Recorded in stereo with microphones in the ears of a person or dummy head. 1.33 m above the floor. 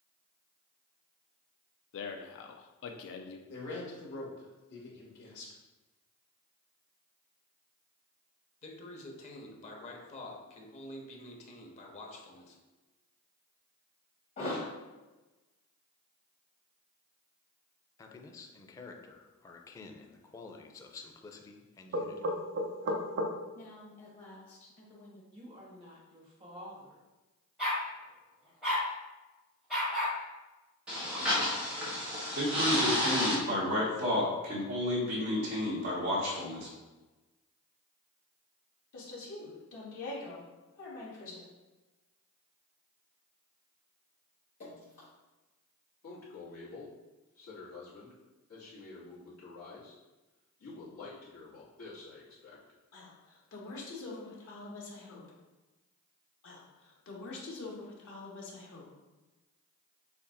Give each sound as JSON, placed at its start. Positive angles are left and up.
{"t": 1.9, "sound": "a man speaking", "side_deg": 65, "distance_m": 0.5}
{"t": 3.5, "sound": "a man speaking", "side_deg": 70, "distance_m": 1.7}
{"t": 8.6, "sound": "a man speaking", "side_deg": 40, "distance_m": 1.0}
{"t": 14.4, "sound": "a thud", "side_deg": 30, "distance_m": 1.7}
{"t": 18.0, "sound": "a man speaking", "side_deg": 20, "distance_m": 0.5}
{"t": 21.9, "sound": "knocking", "side_deg": -60, "distance_m": 0.5}
{"t": 23.6, "sound": "a woman speaking", "side_deg": 45, "distance_m": 1.1}
{"t": 25.3, "sound": "a woman speaking", "side_deg": -20, "distance_m": 1.2}
{"t": 27.6, "sound": "a dog barking", "side_deg": -5, "distance_m": 1.5}
{"t": 30.9, "sound": "breathing", "side_deg": -5, "distance_m": 1.0}
{"t": 32.4, "sound": "a man speaking", "side_deg": -50, "distance_m": 1.6}
{"t": 38.9, "sound": "a woman speaking", "side_deg": 80, "distance_m": 2.0}
{"t": 44.6, "sound": "dripping", "side_deg": 35, "distance_m": 1.0}
{"t": 46.0, "sound": "a man speaking", "side_deg": 90, "distance_m": 2.0}
{"t": 52.9, "sound": "a woman speaking", "side_deg": 70, "distance_m": 1.9}
{"t": 56.4, "sound": "a woman speaking", "side_deg": 65, "distance_m": 1.4}